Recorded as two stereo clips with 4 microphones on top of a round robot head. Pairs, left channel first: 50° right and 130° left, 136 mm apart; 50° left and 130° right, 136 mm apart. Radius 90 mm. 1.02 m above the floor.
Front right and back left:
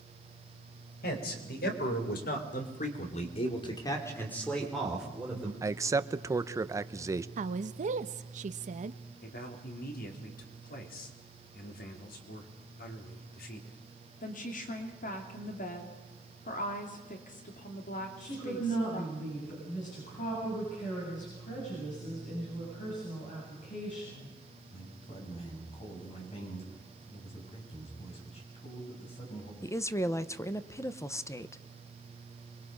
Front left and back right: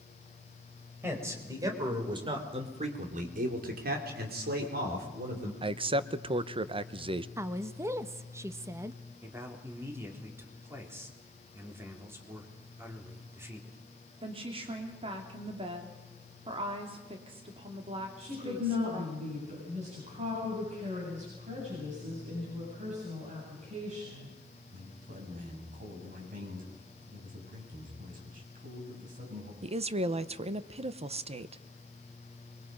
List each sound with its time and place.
1.0 s a man speaking: 55° right, 5 m; by 5.5 s 155° right, 4 m
5.6 s a man speaking: 170° right, 0.9 m
7.4 s a woman speaking: 160° left, 0.9 m
9.2 s a man speaking: 55° right, 3.5 m
14.2 s a woman speaking: 75° right, 3 m
18.2 s a woman speaking: 90° right, 8 m
24.7 s a man speaking: 100° right, 7.5 m
29.6 s a woman speaking: 115° right, 0.9 m